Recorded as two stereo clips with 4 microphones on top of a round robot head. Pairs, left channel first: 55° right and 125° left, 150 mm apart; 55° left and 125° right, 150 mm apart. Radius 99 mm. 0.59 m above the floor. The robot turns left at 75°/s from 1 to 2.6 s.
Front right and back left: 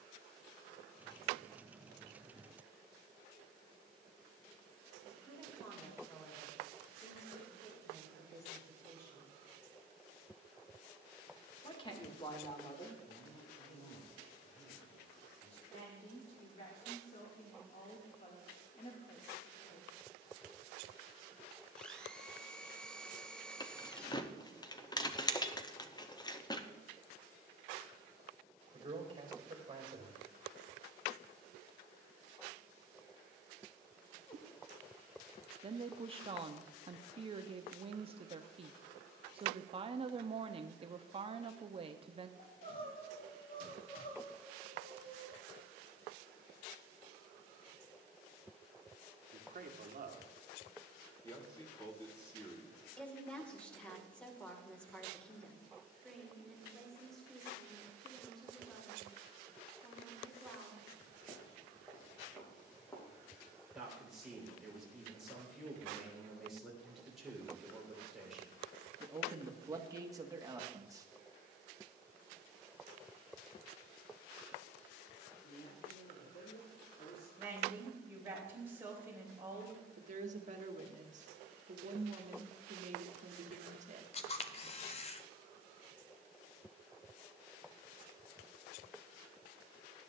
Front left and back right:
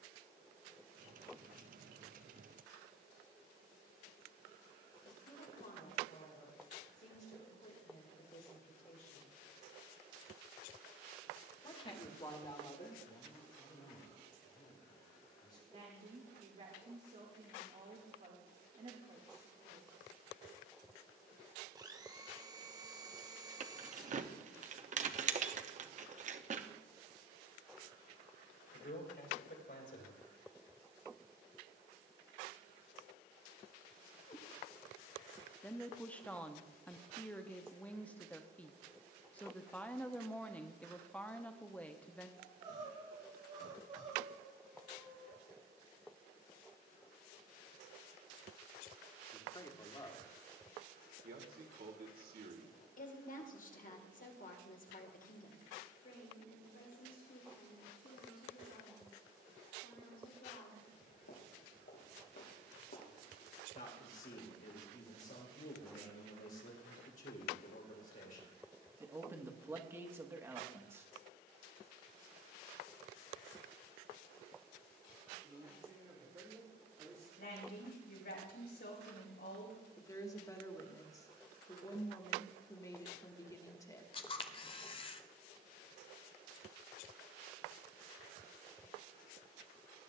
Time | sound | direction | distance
5.0 | a woman speaking | 15° left | 5 m
11.6 | a man speaking | straight ahead | 1.9 m
13.1 | a man speaking | 10° right | 4.5 m
15.7 | a woman speaking | 90° right | 2 m
21.8 | a blender | 130° right | 1.1 m
23.6 | keys jangling | 110° right | 0.8 m
28.7 | a man speaking | 70° left | 4.5 m
34.3 | a cat meowing | 10° left | 1.3 m
35.6 | a woman speaking | 130° left | 0.8 m
42.4 | crying | 85° right | 3.5 m
49.3 | a man speaking | 115° left | 1.4 m
51.2 | a man speaking | 125° right | 1.8 m
53.0 | a woman speaking | 30° left | 1.8 m
56.0 | a woman speaking | 35° left | 2.5 m
60.9 | footsteps | 35° left | 4.5 m
63.7 | a man speaking | 40° left | 3 m
69.0 | a man speaking | 175° left | 1.3 m
75.4 | a man speaking | 60° right | 2.5 m
77.4 | a woman speaking | 50° left | 5 m
80.0 | a woman speaking | 115° left | 1.6 m
84.1 | a camera shutter | 5° right | 0.5 m